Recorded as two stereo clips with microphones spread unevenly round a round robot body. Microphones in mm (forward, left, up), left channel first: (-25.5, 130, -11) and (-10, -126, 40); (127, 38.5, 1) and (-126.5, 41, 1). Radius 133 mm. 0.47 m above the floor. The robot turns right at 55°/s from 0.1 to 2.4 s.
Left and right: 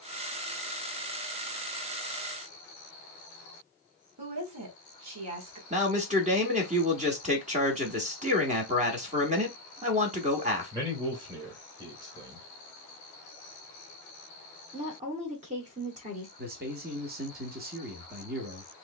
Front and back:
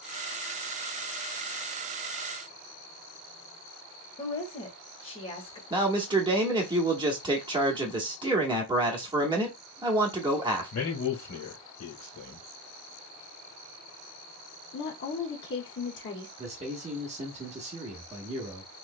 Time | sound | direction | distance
4.2 | a woman speaking | 65° right | 1.4 m
5.7 | a man speaking | 135° right | 1.0 m
10.7 | a man speaking | 5° right | 1.9 m
14.7 | a woman speaking | 20° right | 1.1 m
16.4 | a man speaking | 135° right | 0.8 m